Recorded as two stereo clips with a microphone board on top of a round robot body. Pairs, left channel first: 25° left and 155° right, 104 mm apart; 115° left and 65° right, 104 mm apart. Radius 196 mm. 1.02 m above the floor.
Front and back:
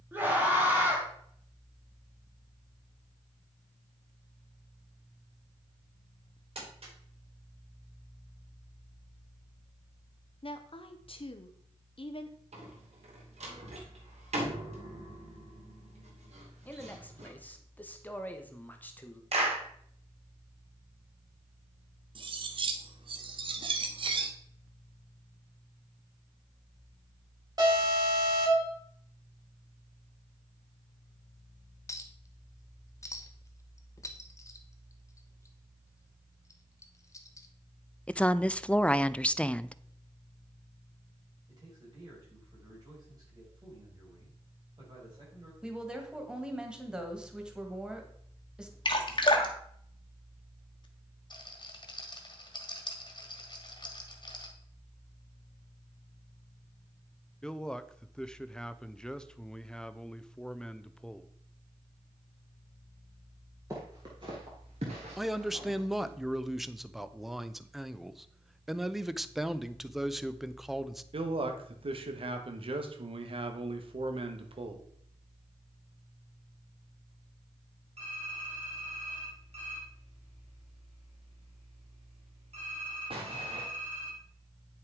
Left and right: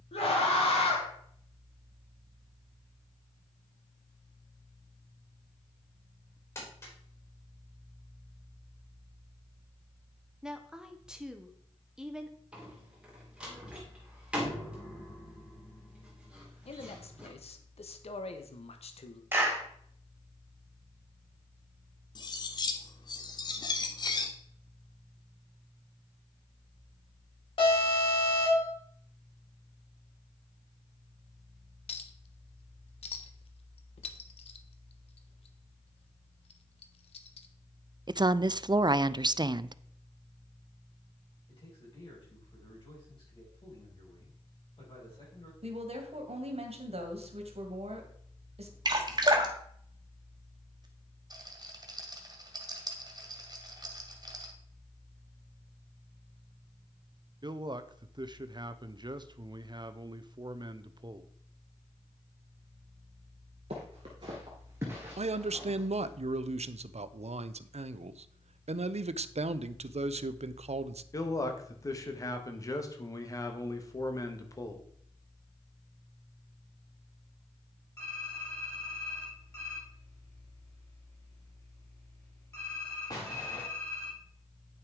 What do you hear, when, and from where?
0.1 s a scream: 130° left, 3.5 m
6.5 s crumpling: 175° left, 4 m
10.4 s a woman speaking: 15° left, 1.0 m
12.5 s a door slam: 150° right, 2 m
16.6 s a man speaking: 95° left, 1.1 m
19.3 s a clap: 135° right, 2.5 m
22.1 s cutlery clinking: 165° left, 0.7 m
27.6 s an alarm: 150° left, 5 m
31.9 s a clink: 85° left, 0.7 m
38.1 s a woman speaking: 50° right, 0.5 m
41.5 s a man speaking: 150° left, 5.5 m
45.6 s a woman speaking: 75° right, 1.8 m
48.9 s dripping: 20° right, 1.3 m
51.3 s a rattle: 15° right, 1.8 m
57.4 s a man speaking: 55° right, 0.7 m
63.7 s footsteps: 95° right, 1.2 m; by 66.2 s 160° right, 1.6 m
65.2 s a man speaking: 70° right, 0.6 m
71.1 s a man speaking: 170° left, 1.3 m
78.0 s typing on a keyboard: 175° left, 3.5 m
83.1 s an explosion: 170° left, 0.8 m